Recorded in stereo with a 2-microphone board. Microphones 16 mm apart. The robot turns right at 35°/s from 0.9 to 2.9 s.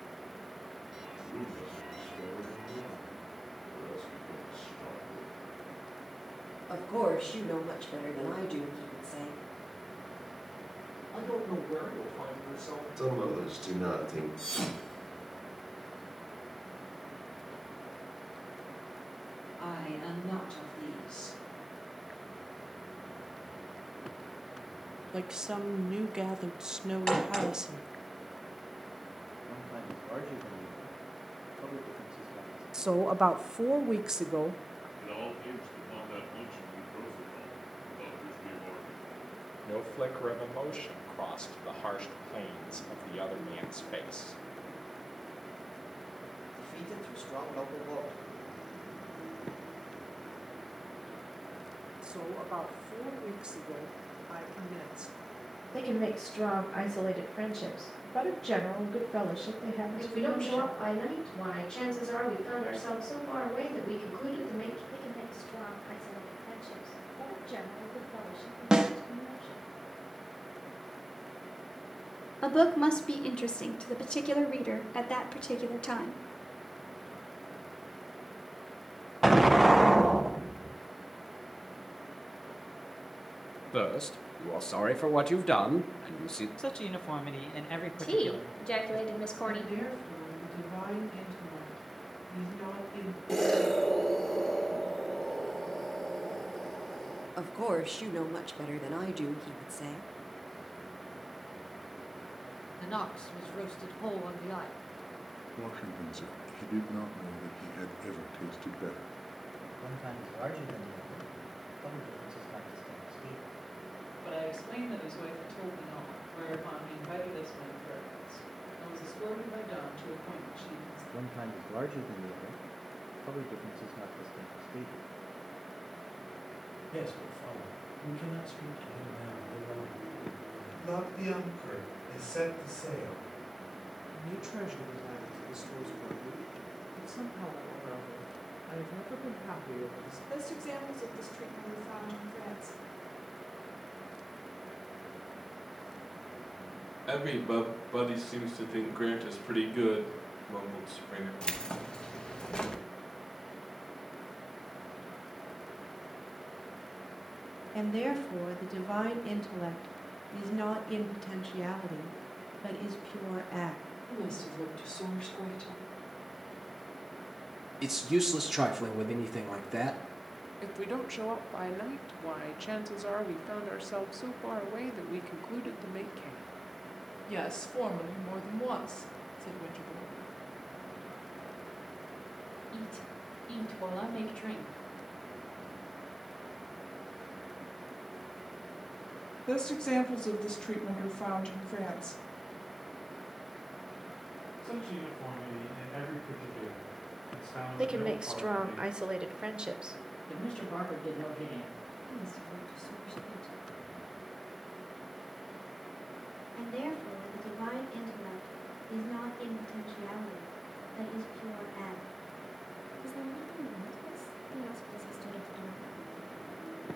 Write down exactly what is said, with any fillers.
Of course, you know much better than I do, he would say. I don't know where you'll find yourself. Some others do not think. I am not of these. Like some new gathered snowy hyacinth. One kind is larger than the other. What are the differences like? So about four weeks ago. It all hinged upon that lunch of buprofenol, about which we have argued. No flicker of emotion crossed the harsh planes of the other man's face. Defeated through strong local will. So about four weeks ago, I commenced. They can make strong, isolated friendships, but a general good fellowship they have. If we don't show up by night, why, chances are we found ourselves so far away that we concluded to make. They can make strong, isolated friendships, but a general good fellowship they have. A book must be interesting to the particular reader at that particular time. First, you are sorry for what you've done, and you see such uniformity in every particular. Tea, ejaculated Miss Corny. Therefore, the divine intellect is not in. Of course, you know much better than I do, he would say. An ox was roasted whole on the eye. Washington said he did not know that he had ever tasted better. One kind is larger than the other. Other differences like this can escape. But I explained that his wife had told me all, whereupon he invited us men for evidence. I was escorted by Dawn to a point which he considered. One kind is larger than the other. Other differences not distinctly stated. Yes, but Father, we cannot speak to him now alone. Not the Emperor is set to sail. New treasure was added to the stores of our youth. But somehow or other, I have never been happier with this. Best examples of this treatment were found in France. Everybody seems to think Grant is pretty good, mumbled Springer. And therefore the divine intellect is not in potentiality, but is pure act. You must have looked to source greater. It's useless trifling with anything like that. If we don't show up by night, why, chances are we found ourselves so far away that we concluded to make camp. Yes, formerly, more than once, said Winterbourne. Eat, eat while I make drink. Best examples of this treatment are found in France. Such uniformity in every particular is found. They can make strong, isolated friendships. But Mister Barker did no hitting. He must have worked to source it. And therefore, the divine intellect is not in potentiality, but is pure act. Is there anything wrong with this? The hospital has stood at the door.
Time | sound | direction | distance
1.2 | a man speaking | 5° left | 4 m
6.7 | a woman speaking | 55° left (ahead or behind) | 2.5 m
11.1 | a woman speaking | 55° left (ahead or behind) | 6 m
13.0 | a man speaking | 10° right (ahead or behind) | 3 m
14.4 | a thud | 55° left (ahead or behind) | 3.5 m
19.6 | a woman speaking | 60° left (ahead or behind) | 4 m
25.1 | a woman speaking | 40° right (ahead or behind) | 0.6 m
27.1 | a crack | 75° left (ahead or behind) | 4 m
29.5 | a man speaking | 60° right (ahead or behind) | 0.9 m
32.7 | a woman speaking | 35° right (ahead or behind) | 0.6 m
35.0 | a man speaking | 55° left (ahead or behind) | 5 m
39.6 | a man speaking | 70° left (ahead or behind) | 1.1 m
46.6 | a man speaking | 75° left (ahead or behind) | 2 m
52.0 | a woman speaking | 70° right (ahead or behind) | 1.0 m
55.7 | a woman speaking | 25° left (ahead or behind) | 1.2 m
60.0 | a woman speaking | 50° left (ahead or behind) | 5.5 m
64.9 | a woman speaking | 60° left (ahead or behind) | 1.7 m
68.7 | a snare drum | 45° right (ahead or behind) | 1.3 m
72.4 | a woman speaking | 90° left | 0.8 m
79.2 | an explosion | centre (ahead or behind) | 0.7 m
83.7 | a man speaking | 35° left (ahead or behind) | 0.6 m
86.6 | a man speaking | 65° left (ahead or behind) | 0.9 m
88.0 | a woman speaking | 65° left (ahead or behind) | 0.7 m
89.5 | a woman speaking | 85° left | 3.5 m
93.3 | an explosion | 25° left (ahead or behind) | 1.2 m
97.4 | a woman speaking | centre (ahead or behind) | 0.7 m
102.8 | a man speaking | 60° left (ahead or behind) | 1.1 m
105.6 | a man speaking | 20° left (ahead or behind) | 0.7 m
109.8 | a man speaking | 50° right (ahead or behind) | 2 m
114.2 | a woman speaking | 75° left (ahead or behind) | 4.5 m
121.1 | a man speaking | 65° right (ahead or behind) | 0.5 m
126.9 | a man speaking | 50° left (ahead or behind) | 5.5 m
130.8 | a man speaking | 75° left (ahead or behind) | 5.5 m
134.1 | a woman speaking | 25° right (ahead or behind) | 1.4 m
140.3 | a woman speaking | 35° left (ahead or behind) | 2.5 m
147.1 | a man speaking | 20° left (ahead or behind) | 2 m
151.4 | keys jangling | 45° left (ahead or behind) | 0.8 m
157.7 | a woman speaking | 25° left (ahead or behind) | 1.1 m
164.1 | a woman speaking | 85° left | 4 m
167.8 | a man speaking | 5° right (ahead or behind) | 0.8 m
170.6 | a woman speaking | centre (ahead or behind) | 0.7 m
177.3 | a woman speaking | 55° left (ahead or behind) | 1.3 m
182.7 | a woman speaking | 85° left | 2.5 m
189.5 | a woman speaking | 55° left (ahead or behind) | 1.7 m
194.6 | a man speaking | 55° left (ahead or behind) | 3.5 m
197.8 | a woman speaking | 60° right (ahead or behind) | 0.8 m
200.3 | a man speaking | 65° left (ahead or behind) | 2 m
202.1 | a woman speaking | 50° left (ahead or behind) | 4.5 m
206.6 | a woman speaking | 60° left (ahead or behind) | 5 m
213.0 | a woman speaking | 20° left (ahead or behind) | 2 m